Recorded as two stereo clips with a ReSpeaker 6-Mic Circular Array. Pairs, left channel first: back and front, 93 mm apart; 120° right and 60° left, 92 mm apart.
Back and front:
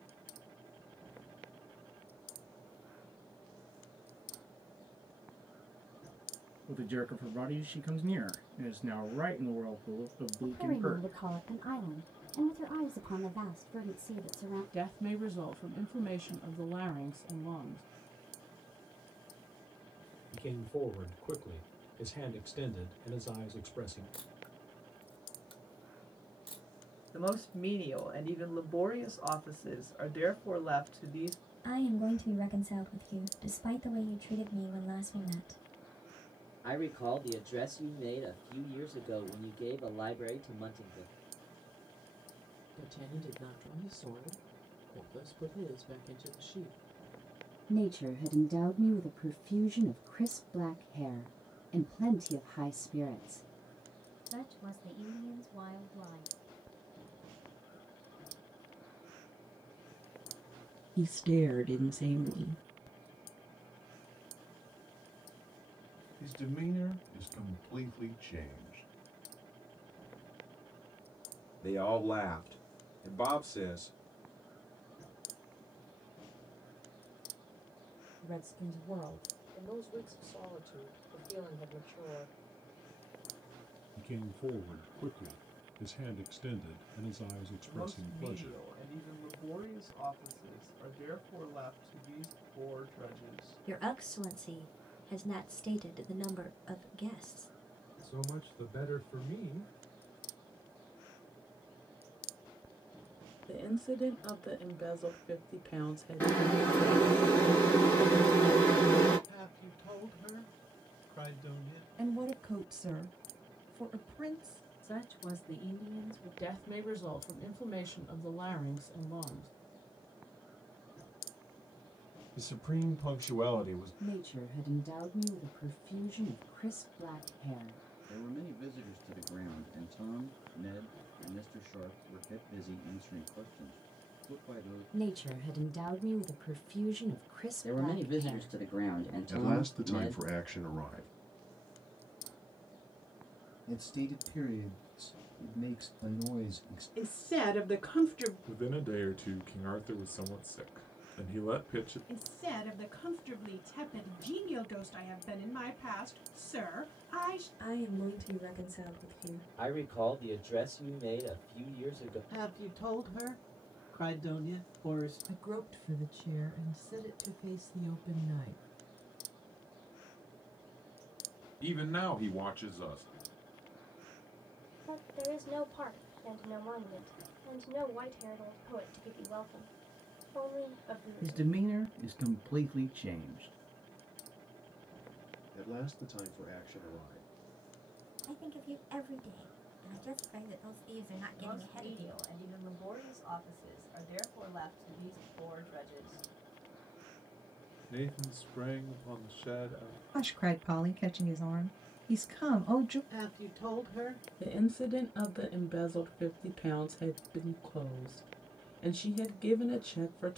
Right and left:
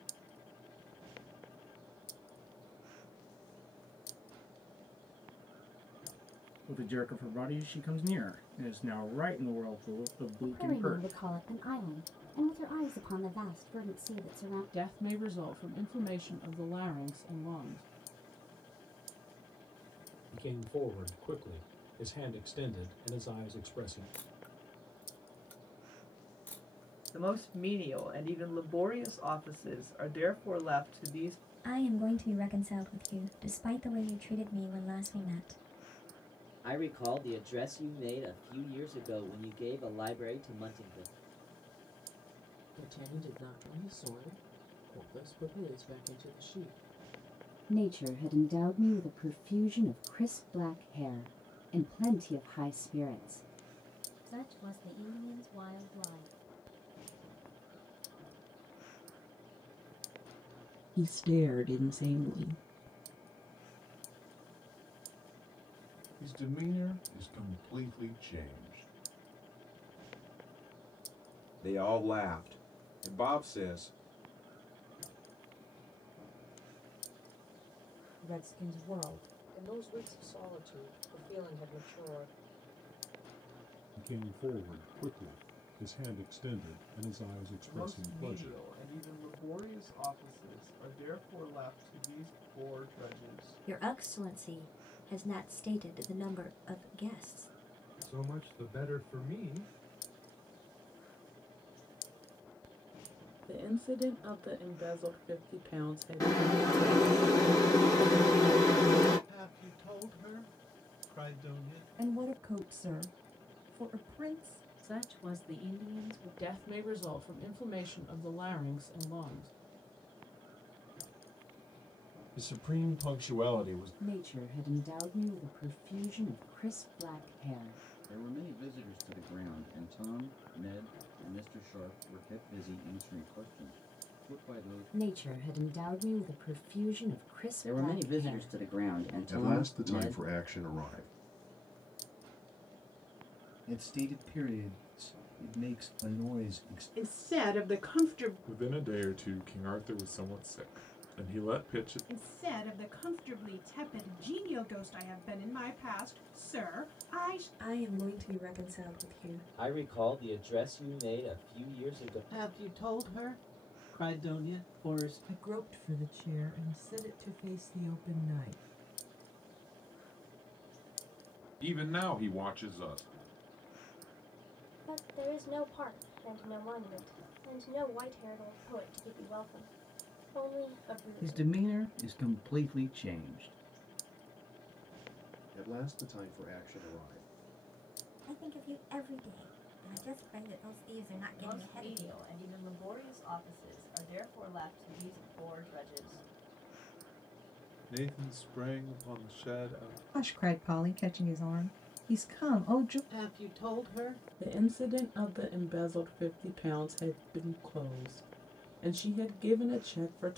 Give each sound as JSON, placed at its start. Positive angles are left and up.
{"t": 6.7, "sound": "a man speaking", "azimuth_deg": -60, "distance_m": 1.5}
{"t": 10.4, "sound": "a woman speaking", "azimuth_deg": -105, "distance_m": 2.5}
{"t": 14.7, "sound": "a woman speaking", "azimuth_deg": -95, "distance_m": 2.0}
{"t": 20.3, "sound": "a man speaking", "azimuth_deg": -120, "distance_m": 3.0}
{"t": 24.1, "sound": "a camera shutter", "azimuth_deg": 170, "distance_m": 1.0}
{"t": 27.1, "sound": "a woman speaking", "azimuth_deg": -150, "distance_m": 1.2}
{"t": 31.6, "sound": "a woman speaking", "azimuth_deg": 160, "distance_m": 1.9}
{"t": 36.6, "sound": "a man speaking", "azimuth_deg": -145, "distance_m": 1.9}
{"t": 42.8, "sound": "a woman speaking", "azimuth_deg": -90, "distance_m": 3.0}
{"t": 47.7, "sound": "a woman speaking", "azimuth_deg": -95, "distance_m": 1.7}
{"t": 54.3, "sound": "a woman speaking", "azimuth_deg": -95, "distance_m": 2.5}
{"t": 61.0, "sound": "a woman speaking", "azimuth_deg": -90, "distance_m": 2.0}
{"t": 66.2, "sound": "a man speaking", "azimuth_deg": -105, "distance_m": 2.5}
{"t": 71.6, "sound": "a man speaking", "azimuth_deg": -135, "distance_m": 2.0}
{"t": 78.2, "sound": "a woman speaking", "azimuth_deg": -125, "distance_m": 2.5}
{"t": 79.5, "sound": "a woman speaking", "azimuth_deg": -115, "distance_m": 3.0}
{"t": 84.0, "sound": "a man speaking", "azimuth_deg": 90, "distance_m": 1.4}
{"t": 87.7, "sound": "a woman speaking", "azimuth_deg": -90, "distance_m": 3.0}
{"t": 93.7, "sound": "a woman speaking", "azimuth_deg": -115, "distance_m": 1.2}
{"t": 98.0, "sound": "a man speaking", "azimuth_deg": 180, "distance_m": 2.0}
{"t": 103.5, "sound": "a woman speaking", "azimuth_deg": 105, "distance_m": 1.1}
{"t": 106.2, "sound": "boiling", "azimuth_deg": -125, "distance_m": 1.8}
{"t": 109.3, "sound": "a man speaking", "azimuth_deg": -150, "distance_m": 1.9}
{"t": 112.0, "sound": "a woman speaking", "azimuth_deg": 75, "distance_m": 1.4}
{"t": 114.8, "sound": "a woman speaking", "azimuth_deg": 155, "distance_m": 1.2}
{"t": 116.4, "sound": "a woman speaking", "azimuth_deg": -135, "distance_m": 2.5}
{"t": 122.4, "sound": "a man speaking", "azimuth_deg": -130, "distance_m": 2.5}
{"t": 124.0, "sound": "a woman speaking", "azimuth_deg": -145, "distance_m": 1.3}
{"t": 128.1, "sound": "a man speaking", "azimuth_deg": -90, "distance_m": 1.9}
{"t": 134.9, "sound": "a woman speaking", "azimuth_deg": -90, "distance_m": 1.1}
{"t": 137.6, "sound": "a man speaking", "azimuth_deg": -155, "distance_m": 1.3}
{"t": 139.3, "sound": "a man speaking", "azimuth_deg": -95, "distance_m": 1.5}
{"t": 143.7, "sound": "a man speaking", "azimuth_deg": 145, "distance_m": 1.9}
{"t": 147.0, "sound": "a woman speaking", "azimuth_deg": 130, "distance_m": 1.2}
{"t": 148.5, "sound": "a man speaking", "azimuth_deg": -175, "distance_m": 1.1}
{"t": 152.1, "sound": "a woman speaking", "azimuth_deg": -160, "distance_m": 1.4}
{"t": 157.6, "sound": "a woman speaking", "azimuth_deg": 145, "distance_m": 2.0}
{"t": 159.6, "sound": "a man speaking", "azimuth_deg": -115, "distance_m": 3.0}
{"t": 162.3, "sound": "a man speaking", "azimuth_deg": -125, "distance_m": 3.0}
{"t": 165.3, "sound": "a woman speaking", "azimuth_deg": 40, "distance_m": 1.2}
{"t": 171.6, "sound": "a man speaking", "azimuth_deg": -175, "distance_m": 1.2}
{"t": 174.9, "sound": "a woman speaking", "azimuth_deg": -110, "distance_m": 2.5}
{"t": 181.2, "sound": "a man speaking", "azimuth_deg": -55, "distance_m": 1.2}
{"t": 185.5, "sound": "a man speaking", "azimuth_deg": -160, "distance_m": 1.4}
{"t": 188.3, "sound": "a woman speaking", "azimuth_deg": 40, "distance_m": 1.3}
{"t": 191.4, "sound": "a woman speaking", "azimuth_deg": -125, "distance_m": 3.0}
{"t": 197.9, "sound": "a man speaking", "azimuth_deg": 170, "distance_m": 1.4}
{"t": 200.1, "sound": "a woman speaking", "azimuth_deg": -90, "distance_m": 1.6}
{"t": 203.1, "sound": "a man speaking", "azimuth_deg": -120, "distance_m": 2.5}
{"t": 204.4, "sound": "a woman speaking", "azimuth_deg": 115, "distance_m": 1.3}